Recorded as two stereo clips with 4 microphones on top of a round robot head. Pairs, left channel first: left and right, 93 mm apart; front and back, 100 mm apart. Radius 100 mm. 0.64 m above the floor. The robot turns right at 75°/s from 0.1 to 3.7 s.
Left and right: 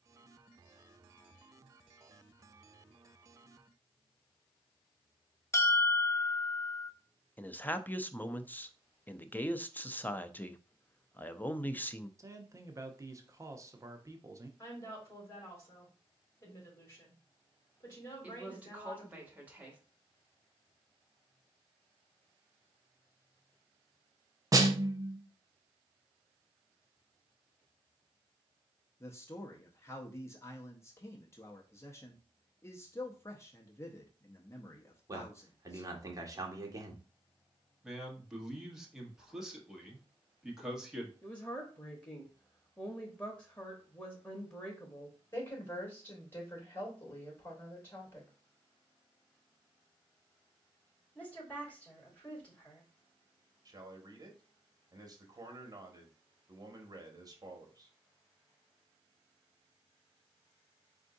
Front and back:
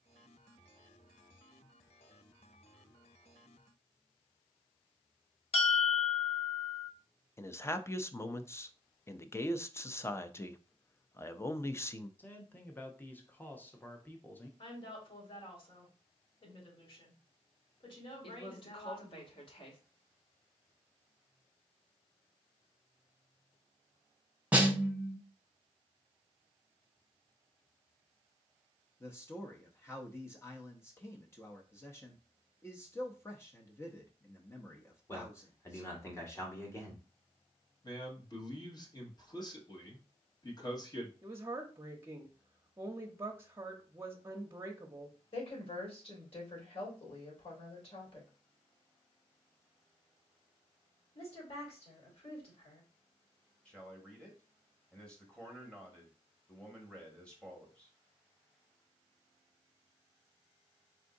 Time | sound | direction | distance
5.5 | a bell | 25° left | 0.8 m
7.4 | a man speaking | 40° left | 0.5 m
12.2 | a man speaking | 60° right | 0.8 m
14.6 | a woman speaking | 30° left | 3 m
18.2 | a woman speaking | 20° right | 1.8 m
24.5 | a snare drum | 110° right | 0.8 m
29.0 | a man speaking | 50° left | 0.7 m
35.1 | a man speaking | 50° right | 1.4 m
37.8 | a man speaking | 10° right | 1.6 m
41.2 | a woman speaking | 145° left | 0.9 m
45.3 | a woman speaking | 25° left | 3 m
51.1 | a woman speaking | 15° left | 3.5 m
53.6 | a man speaking | 70° right | 1.4 m